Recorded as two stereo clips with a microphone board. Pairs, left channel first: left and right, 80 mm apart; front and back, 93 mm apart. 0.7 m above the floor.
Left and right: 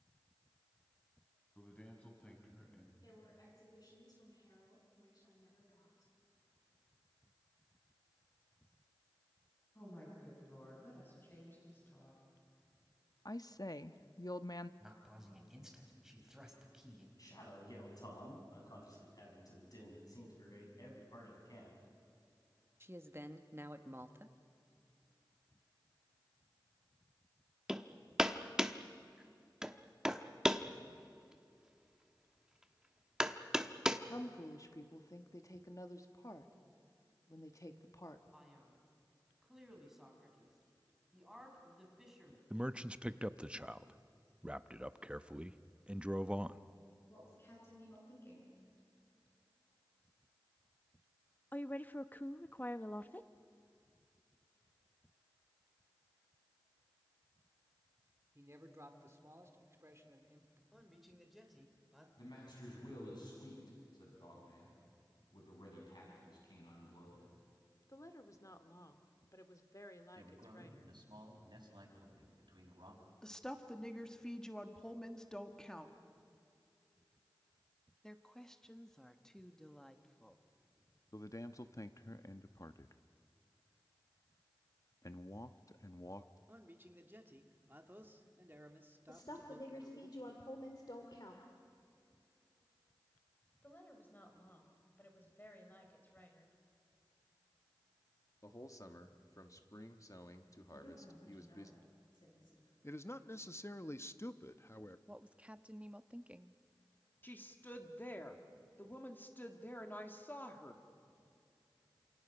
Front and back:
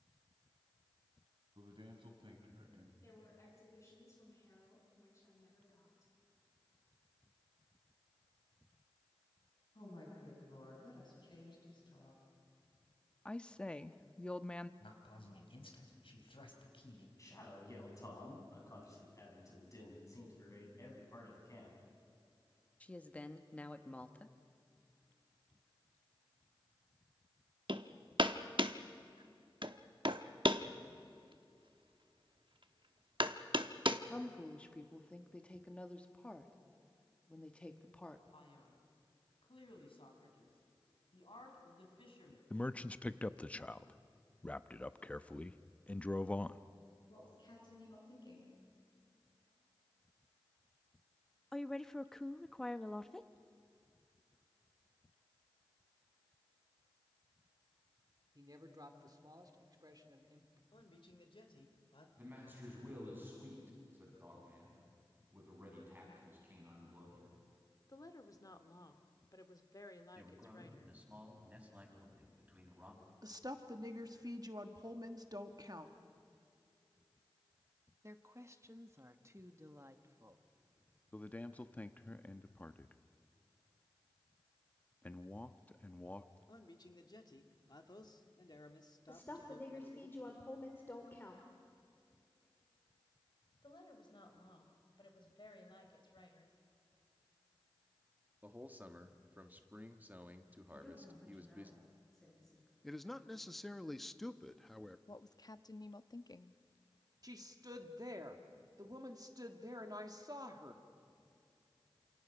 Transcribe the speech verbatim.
So the damsel thanked her and... There were exhibitions from Harrow, which I never got. Oh, my good lord, let us change this talk. I say, the old man... Not pausing an instant, she thrust the key into Shadow. yelled Tom, unconsciously adding to the din that seemed to pervade every part of the camp. She is then now at Malta? Some foolish people think they take another's part when they take the part. Ion. Clearly, Socrates. The art of the fisherman. The merchants picked up the child, wrapped it up carefully, and drove on. What was Captain Nemo thinking? Are you ready for a coup requiring a lot of it? He never dropped the smallest expression of empathy. On reaching the jetty, but... The master's will is sweet, said the dogman, with a ready tap of his canine glove. The letter was not long, but it was very like its writer. In a small, nest-like opening between the rock. The stuff the niggers feed you on Pullmans don't count. Their questions are too delightful. So the damsel thanked her and departed, and walked and walked. On reaching the jetty, Athos and Aramis stopped. The stuff the niggers feed you on Pullmans don't count. The letter was not long, but it was very like its writer. The whole summer, from spring sowing to harvest, he was busy. It is not necessarily stupid, however. What was Captain Nemo thinking? She stood there. The woman stood there and I saw her.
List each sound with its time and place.
1.6 s a man speaking: 160° left, 5 m; by 2.9 s 165° left, 6 m
3.0 s a woman speaking: 55° left, 9 m
9.8 s a woman speaking: 25° left, 7 m
13.2 s a woman speaking: 75° left, 0.7 m
14.8 s a man speaking: 5° right, 4.5 m
17.2 s a man speaking: 50° left, 6.5 m
22.8 s a man speaking: 60° right, 1.1 m
27.7 s hammering: 170° right, 0.8 m
34.1 s a woman speaking: 70° left, 1.5 m
38.3 s a man speaking: 5° right, 4.5 m
42.5 s a man speaking: 40° right, 0.6 m
47.1 s a woman speaking: 35° left, 9 m
51.5 s a woman speaking: 75° left, 0.6 m
58.4 s a man speaking: 140° right, 2 m
60.7 s a man speaking: straight ahead, 2.5 m
62.2 s a man speaking: 115° left, 7 m
67.9 s a woman speaking: 45° left, 1.6 m
70.2 s a man speaking: 105° right, 5.5 m
73.2 s a woman speaking: 170° left, 1.5 m
78.0 s a woman speaking: 165° left, 1.1 m
81.1 s a man speaking: 65° left, 0.7 m
86.5 s a man speaking: 30° right, 1.7 m
89.1 s a woman speaking: 65° left, 1.9 m
93.6 s a woman speaking: 25° left, 3.5 m
98.4 s a man speaking: 115° left, 1.5 m
100.7 s a woman speaking: 85° left, 9 m
102.8 s a man speaking: 85° left, 0.7 m
105.1 s a woman speaking: 20° right, 0.7 m
107.2 s a woman speaking: 150° left, 1.8 m